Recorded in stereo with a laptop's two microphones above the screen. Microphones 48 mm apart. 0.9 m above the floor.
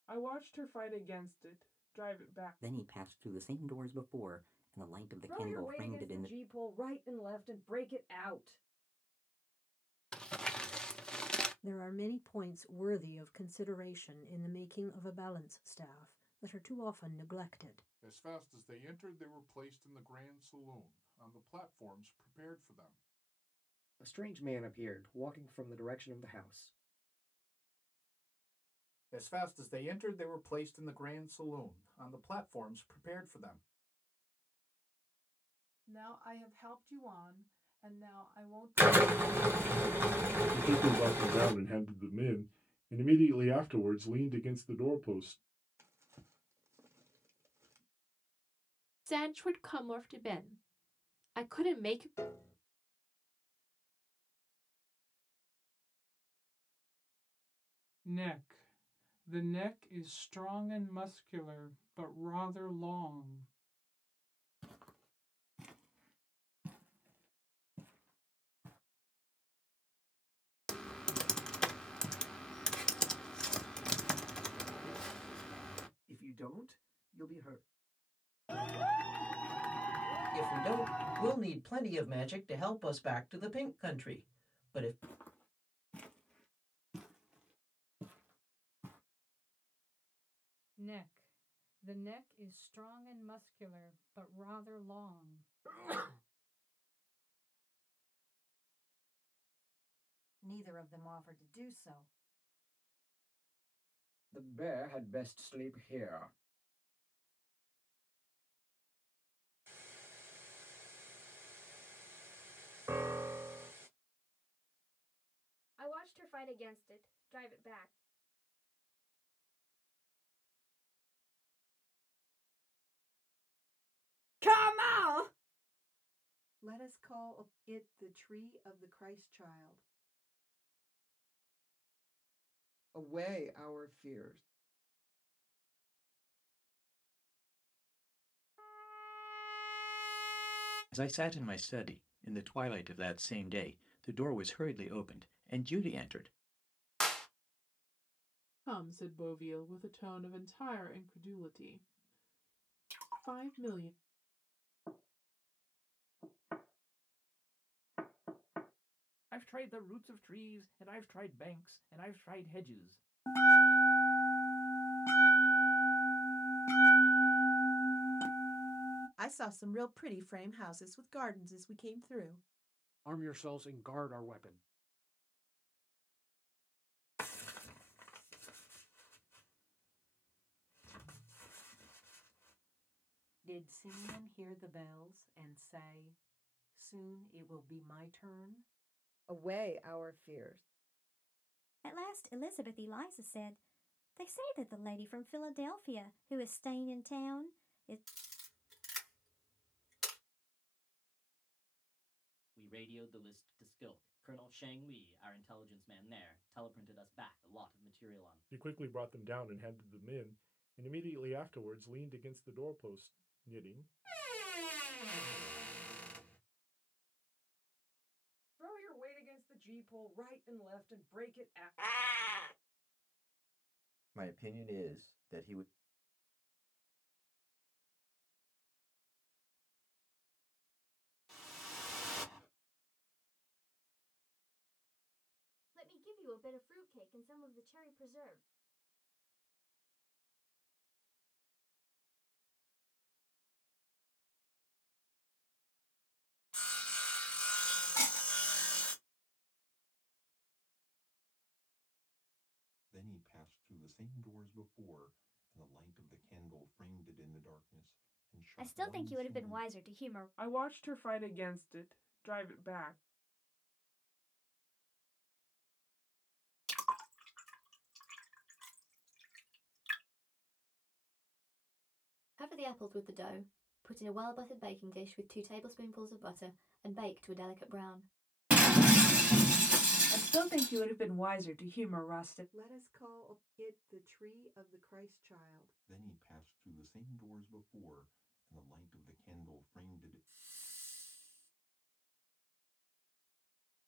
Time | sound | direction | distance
0.1 | a woman speaking | 65° left (ahead or behind) | 1.2 m
2.6 | a man speaking | 50° right (ahead or behind) | 0.5 m
5.3 | a woman speaking | 5° left (ahead or behind) | 0.9 m
10.1 | crumpling | 15° left (ahead or behind) | 0.5 m
11.6 | a woman speaking | 65° left (ahead or behind) | 0.5 m
18.0 | a man speaking | 15° right (ahead or behind) | 0.8 m
24.0 | a man speaking | 35° left (ahead or behind) | 0.7 m
29.1 | a man speaking | 60° left (ahead or behind) | 1.2 m
35.9 | a woman speaking | 50° right (ahead or behind) | 1.2 m
38.8 | a drill | 50° right (ahead or behind) | 1.4 m
40.5 | a man speaking | 20° right (ahead or behind) | 0.7 m
45.8 | a drawer | 65° right (ahead or behind) | 0.7 m
49.1 | a woman speaking | 5° right (ahead or behind) | 0.7 m
52.2 | a piano | 65° left (ahead or behind) | 0.5 m
58.0 | a woman speaking | 10° right (ahead or behind) | 0.9 m
64.6 | footsteps | 5° left (ahead or behind) | 1.4 m
70.7 | typing on a keyboard | 15° left (ahead or behind) | 0.7 m
76.1 | a man speaking | 30° right (ahead or behind) | 1.7 m
78.5 | a clap | 25° left (ahead or behind) | 0.8 m
80.3 | a woman speaking | centre (ahead or behind) | 1.7 m
85.0 | footsteps | 45° left (ahead or behind) | 1.2 m
90.8 | a woman speaking | 45° right (ahead or behind) | 0.7 m
95.7 | a sneeze | 40° right (ahead or behind) | 0.7 m
100.4 | a woman speaking | 55° left (ahead or behind) | 1.4 m
104.3 | a man speaking | 35° right (ahead or behind) | 1.5 m
109.7 | a hiss | 50° right (ahead or behind) | 1.5 m
112.9 | a piano | 65° right (ahead or behind) | 0.6 m
115.8 | a woman speaking | 5° left (ahead or behind) | 1.9 m
124.4 | a shout | 50° right (ahead or behind) | 0.6 m
126.6 | a woman speaking | 35° right (ahead or behind) | 0.9 m
132.9 | a woman speaking | 10° right (ahead or behind) | 0.7 m
138.6 | a trumpet | 35° right (ahead or behind) | 0.9 m
140.9 | a man speaking | 20° left (ahead or behind) | 0.6 m
147.0 | a clap | 10° left (ahead or behind) | 0.8 m
148.7 | a woman speaking | 65° left (ahead or behind) | 0.7 m
152.9 | a splash | 45° right (ahead or behind) | 1.1 m
154.9 | knocking | 30° left (ahead or behind) | 0.8 m
159.3 | a man speaking | 40° left (ahead or behind) | 0.6 m
163.3 | a bell | 60° left (ahead or behind) | 0.6 m
169.2 | a woman speaking | centre (ahead or behind) | 0.5 m
173.1 | a man speaking | 15° right (ahead or behind) | 0.5 m
177.2 | a drawer | 55° left (ahead or behind) | 1.0 m
183.4 | a woman speaking | 45° right (ahead or behind) | 0.7 m
189.3 | a woman speaking | 35° right (ahead or behind) | 0.5 m
191.8 | a woman speaking | 45° left (ahead or behind) | 0.7 m
198.1 | a camera shutter | centre (ahead or behind) | 1.4 m
202.6 | a man speaking | 10° left (ahead or behind) | 1.0 m
208.5 | a man speaking | 45° right (ahead or behind) | 0.6 m
214.1 | a squeak | 25° left (ahead or behind) | 0.7 m
218.6 | a woman speaking | 5° right (ahead or behind) | 1.8 m
221.8 | a cat meowing | 40° left (ahead or behind) | 0.7 m
224.2 | a man speaking | 70° right (ahead or behind) | 0.7 m
231.3 | a whoosh | 5° right (ahead or behind) | 1.6 m
235.8 | a woman speaking | 5° left (ahead or behind) | 1.8 m
246.5 | sawing | 20° left (ahead or behind) | 0.7 m
247.9 | breaking glass | 70° left (ahead or behind) | 1.2 m
252.9 | a man speaking | 5° right (ahead or behind) | 1.8 m
258.6 | a woman speaking | centre (ahead or behind) | 0.5 m
260.4 | a woman speaking | 40° left (ahead or behind) | 0.8 m
266.7 | a splash | 5° left (ahead or behind) | 1.8 m
272.4 | a woman speaking | 40° right (ahead or behind) | 1.3 m
278.5 | breaking glass | 25° right (ahead or behind) | 1.7 m
280.1 | a woman speaking | 55° left (ahead or behind) | 1.2 m
282.5 | a woman speaking | 60° right (ahead or behind) | 0.7 m
285.9 | a man speaking | 15° left (ahead or behind) | 1.5 m
290.3 | a hiss | 60° right (ahead or behind) | 1.2 m